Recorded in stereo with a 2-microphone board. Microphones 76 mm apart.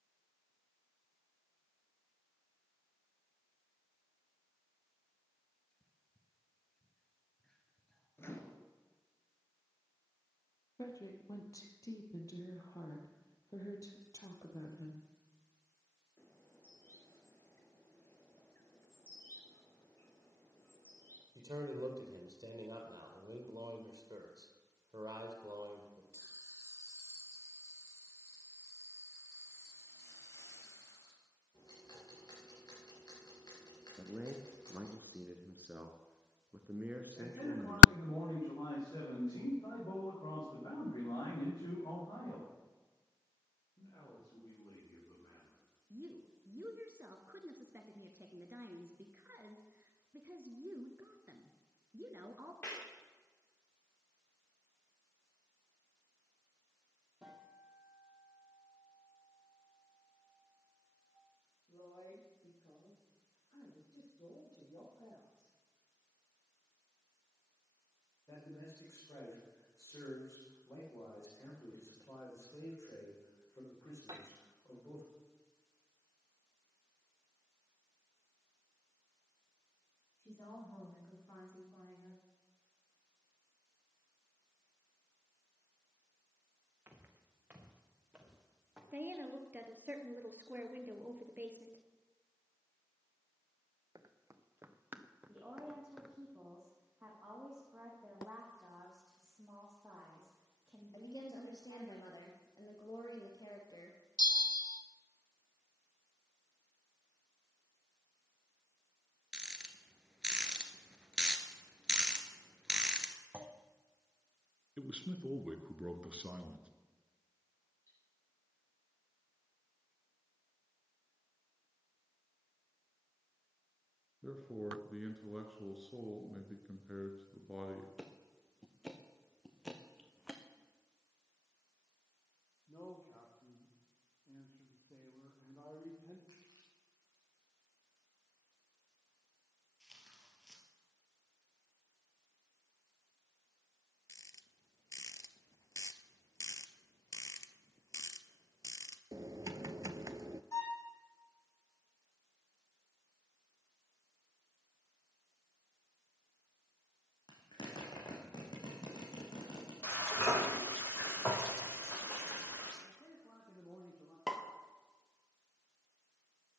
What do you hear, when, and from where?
5.7 s whispering: 10° left (ahead or behind), 1.9 m
8.2 s a microwave: 35° left (ahead or behind), 1.5 m
10.8 s a woman speaking: 50° left (ahead or behind), 2.5 m
16.2 s a bird: 35° left (ahead or behind), 1.9 m
21.4 s a man speaking: 55° right (ahead or behind), 2.5 m
26.1 s laughter: 40° left (ahead or behind), 2.5 m
31.5 s ticking: 60° left (ahead or behind), 6 m
34.0 s a man speaking: 20° right (ahead or behind), 1.2 m
37.2 s a man speaking: 65° left (ahead or behind), 7 m
43.8 s a man speaking: 55° left (ahead or behind), 6.5 m
45.9 s a woman speaking: 30° right (ahead or behind), 1.3 m
52.6 s a clap: 25° left (ahead or behind), 6.5 m
57.2 s a guitar: 15° right (ahead or behind), 4.5 m
61.7 s a woman speaking: 70° left (ahead or behind), 8 m
68.3 s a man speaking: 40° left (ahead or behind), 9.5 m
74.1 s a piano: 50° right (ahead or behind), 1.6 m
80.2 s a woman speaking: 30° left (ahead or behind), 5.5 m
86.9 s footsteps: 25° right (ahead or behind), 3 m; by 88.8 s 10° right (ahead or behind), 4 m
88.9 s a woman speaking: 25° right (ahead or behind), 1.9 m
94.0 s running footsteps: 50° right (ahead or behind), 1.6 m; by 96.2 s centre (ahead or behind), 2.0 m
95.3 s a woman speaking: 15° right (ahead or behind), 5 m
100.9 s a woman speaking: 55° left (ahead or behind), 2 m
104.2 s a bell: 70° left (ahead or behind), 0.6 m
109.3 s a rattle: 10° right (ahead or behind), 1.2 m
113.3 s a clunk: 20° right (ahead or behind), 1.4 m
114.8 s a man speaking: 15° right (ahead or behind), 1.2 m
117.9 s cutlery clinking: 40° left (ahead or behind), 9 m
124.2 s a man speaking: centre (ahead or behind), 1.5 m
128.0 s ticking: 5° left (ahead or behind), 1.5 m
132.7 s a man speaking: 25° left (ahead or behind), 3.5 m
136.3 s crushing: 65° left (ahead or behind), 5.5 m
139.8 s tearing paper: 5° right (ahead or behind), 3 m
144.1 s a rattle: 50° left (ahead or behind), 0.6 m
149.1 s typing on a keyboard: 55° right (ahead or behind), 0.5 m
150.5 s a violin: 40° left (ahead or behind), 3 m
157.3 s a zipper: 80° left, 3.5 m
159.8 s frying: 30° left (ahead or behind), 4 m
162.8 s a man speaking: 25° left (ahead or behind), 3 m
164.3 s a pop: centre (ahead or behind), 1.4 m